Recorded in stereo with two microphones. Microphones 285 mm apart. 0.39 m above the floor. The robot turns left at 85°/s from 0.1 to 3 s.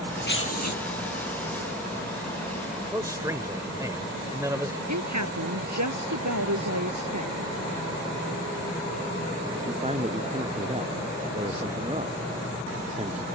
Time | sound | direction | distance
0.3 | tearing paper | 145° left | ?
2.9 | a man speaking | 5° right (ahead or behind) | ?
4.9 | a woman speaking | 75° right (ahead or behind) | ?
9.5 | a man speaking | 25° right (ahead or behind) | ?